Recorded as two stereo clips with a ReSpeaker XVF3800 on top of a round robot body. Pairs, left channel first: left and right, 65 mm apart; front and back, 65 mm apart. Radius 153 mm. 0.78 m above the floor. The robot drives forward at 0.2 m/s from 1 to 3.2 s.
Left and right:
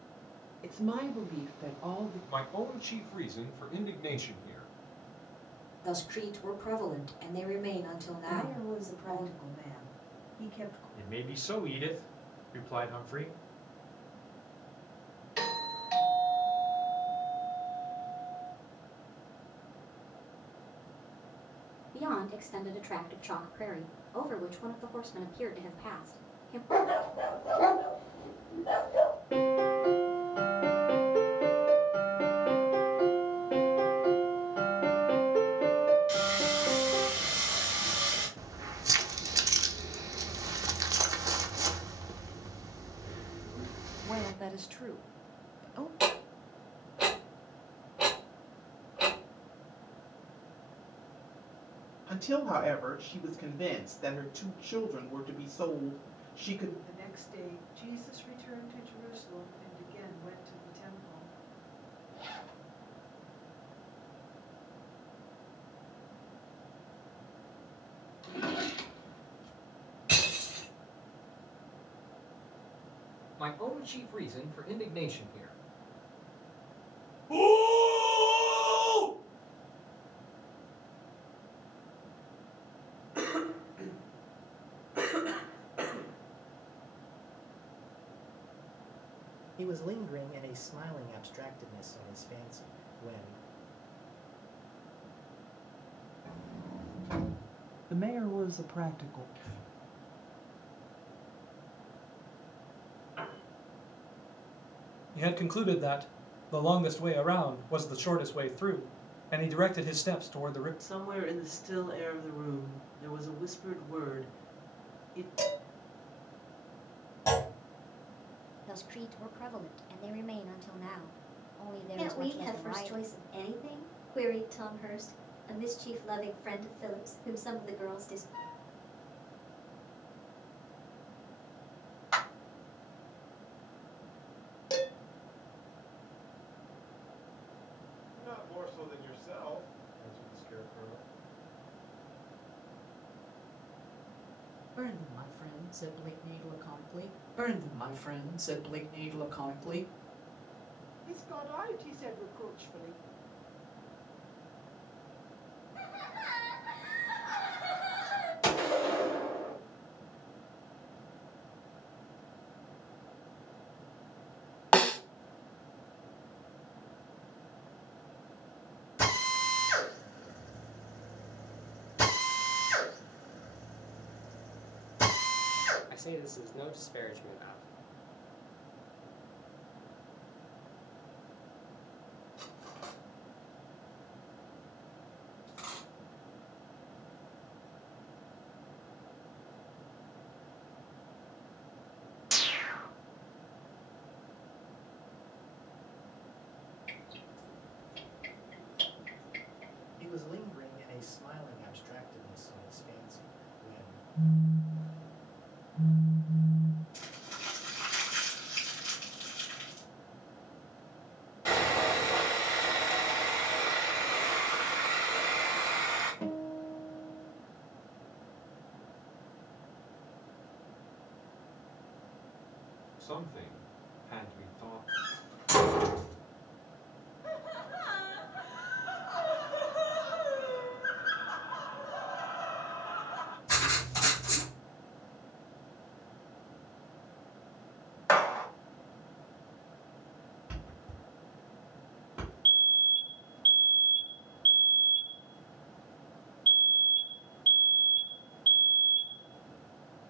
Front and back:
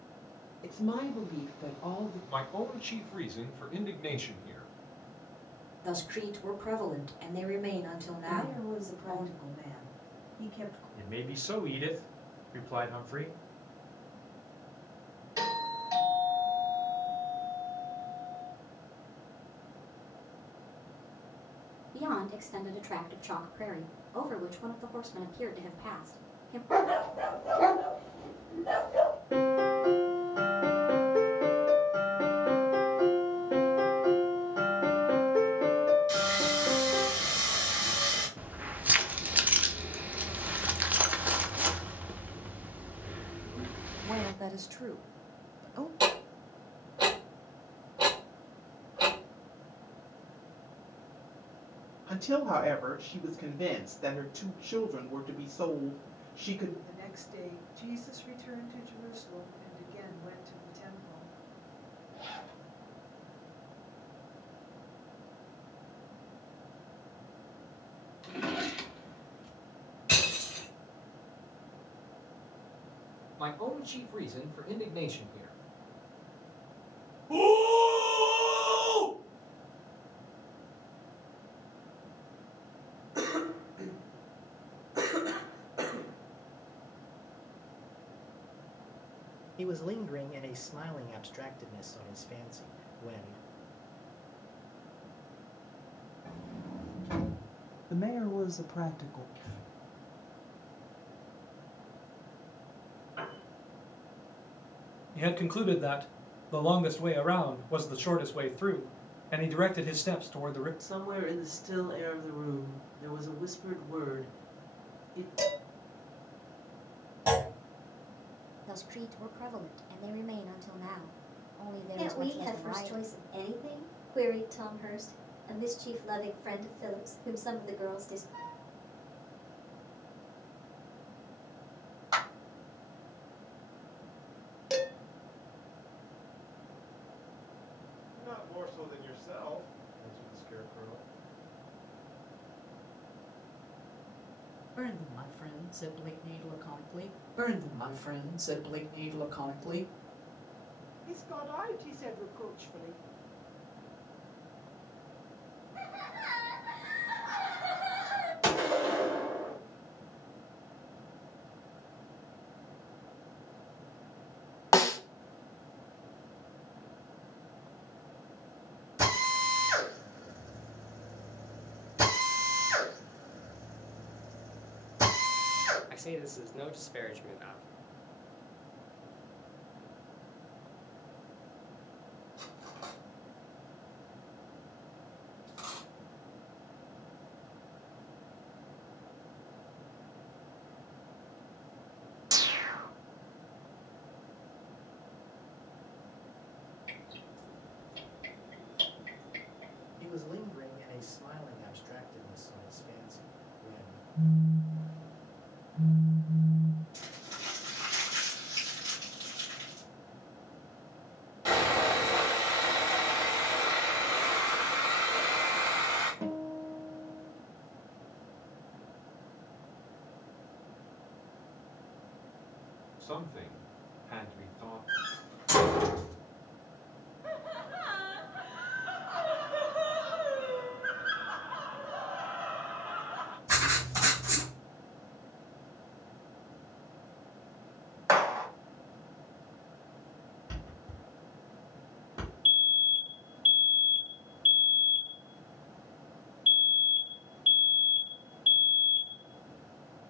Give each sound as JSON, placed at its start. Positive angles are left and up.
{"t": 0.6, "sound": "a woman speaking", "azimuth_deg": -15, "distance_m": 0.8}
{"t": 2.3, "sound": "a man speaking", "azimuth_deg": 60, "distance_m": 1.2}
{"t": 5.8, "sound": "a woman speaking", "azimuth_deg": 120, "distance_m": 1.6}
{"t": 8.3, "sound": "a woman speaking", "azimuth_deg": 165, "distance_m": 1.5}
{"t": 11.0, "sound": "a man speaking", "azimuth_deg": 145, "distance_m": 1.2}
{"t": 15.4, "sound": "a doorbell", "azimuth_deg": 170, "distance_m": 3.0}
{"t": 21.9, "sound": "a woman speaking", "azimuth_deg": 155, "distance_m": 2.0}
{"t": 26.7, "sound": "a dog barking", "azimuth_deg": 90, "distance_m": 1.1}
{"t": 29.3, "sound": "a piano", "azimuth_deg": 150, "distance_m": 2.0}
{"t": 36.1, "sound": "sawing", "azimuth_deg": -170, "distance_m": 1.6}
{"t": 38.4, "sound": "keys jangling", "azimuth_deg": -115, "distance_m": 0.5}
{"t": 44.0, "sound": "a woman speaking", "azimuth_deg": -160, "distance_m": 0.6}
{"t": 46.0, "sound": "ticking", "azimuth_deg": -175, "distance_m": 0.7}
{"t": 52.1, "sound": "a woman speaking", "azimuth_deg": 145, "distance_m": 1.4}
{"t": 56.8, "sound": "a woman speaking", "azimuth_deg": -155, "distance_m": 1.4}
{"t": 62.1, "sound": "a zipper", "azimuth_deg": 180, "distance_m": 2.0}
{"t": 68.2, "sound": "a drawer", "azimuth_deg": 95, "distance_m": 0.7}
{"t": 70.1, "sound": "breaking glass", "azimuth_deg": -45, "distance_m": 0.5}
{"t": 73.4, "sound": "a man speaking", "azimuth_deg": 155, "distance_m": 3.0}
{"t": 77.3, "sound": "a scream", "azimuth_deg": 135, "distance_m": 1.9}
{"t": 83.2, "sound": "a cough", "azimuth_deg": -160, "distance_m": 1.0}
{"t": 89.6, "sound": "a man speaking", "azimuth_deg": -80, "distance_m": 0.6}
{"t": 96.2, "sound": "a sliding door", "azimuth_deg": -145, "distance_m": 0.6}
{"t": 97.9, "sound": "a woman speaking", "azimuth_deg": -25, "distance_m": 0.5}
{"t": 99.3, "sound": "breathing", "azimuth_deg": 170, "distance_m": 2.5}
{"t": 103.2, "sound": "a piano", "azimuth_deg": -170, "distance_m": 2.0}
{"t": 105.2, "sound": "a man speaking", "azimuth_deg": 60, "distance_m": 0.8}
{"t": 110.8, "sound": "a woman speaking", "azimuth_deg": -175, "distance_m": 1.4}
{"t": 115.4, "sound": "dishes clattering", "azimuth_deg": 140, "distance_m": 2.5}
{"t": 117.3, "sound": "a clunk", "azimuth_deg": 130, "distance_m": 1.4}
{"t": 118.7, "sound": "a woman speaking", "azimuth_deg": 165, "distance_m": 0.8}
{"t": 122.0, "sound": "a woman speaking", "azimuth_deg": 170, "distance_m": 1.9}
{"t": 128.3, "sound": "a flute", "azimuth_deg": 145, "distance_m": 1.9}
{"t": 132.1, "sound": "a clap", "azimuth_deg": 180, "distance_m": 2.0}
{"t": 134.7, "sound": "dishes clattering", "azimuth_deg": 95, "distance_m": 0.9}
{"t": 138.1, "sound": "a man speaking", "azimuth_deg": 180, "distance_m": 2.0}
{"t": 144.8, "sound": "a woman speaking", "azimuth_deg": -80, "distance_m": 1.2}
{"t": 147.4, "sound": "a woman speaking", "azimuth_deg": -175, "distance_m": 1.3}
{"t": 151.1, "sound": "a woman speaking", "azimuth_deg": -145, "distance_m": 1.1}
{"t": 155.8, "sound": "laughter", "azimuth_deg": 140, "distance_m": 1.9}
{"t": 158.4, "sound": "a gunshot", "azimuth_deg": 135, "distance_m": 1.3}
{"t": 164.7, "sound": "a snare drum", "azimuth_deg": 25, "distance_m": 0.7}
{"t": 169.0, "sound": "a drill", "azimuth_deg": 145, "distance_m": 2.5}
{"t": 175.9, "sound": "a man speaking", "azimuth_deg": 90, "distance_m": 0.7}
{"t": 182.4, "sound": "cutlery clinking", "azimuth_deg": -175, "distance_m": 1.1}
{"t": 185.5, "sound": "a dropped coin", "azimuth_deg": 155, "distance_m": 1.0}
{"t": 192.3, "sound": "a whoosh", "azimuth_deg": 180, "distance_m": 0.5}
{"t": 196.9, "sound": "dripping", "azimuth_deg": 165, "distance_m": 2.0}
{"t": 200.0, "sound": "a man speaking", "azimuth_deg": 170, "distance_m": 2.5}
{"t": 204.2, "sound": "a phone buzzing", "azimuth_deg": 180, "distance_m": 0.9}
{"t": 206.9, "sound": "crumpling", "azimuth_deg": 150, "distance_m": 2.5}
{"t": 211.4, "sound": "sawing", "azimuth_deg": 145, "distance_m": 1.7}
{"t": 216.2, "sound": "a guitar", "azimuth_deg": 145, "distance_m": 0.8}
{"t": 223.0, "sound": "a man speaking", "azimuth_deg": 125, "distance_m": 1.6}
{"t": 224.9, "sound": "a door slam", "azimuth_deg": 155, "distance_m": 1.9}
{"t": 227.2, "sound": "laughter", "azimuth_deg": 120, "distance_m": 0.7}
{"t": 233.5, "sound": "writing", "azimuth_deg": 135, "distance_m": 2.5}
{"t": 238.1, "sound": "a gunshot", "azimuth_deg": 140, "distance_m": 1.0}
{"t": 240.5, "sound": "a thud", "azimuth_deg": -170, "distance_m": 0.9}
{"t": 242.4, "sound": "a fire alarm", "azimuth_deg": 120, "distance_m": 1.6}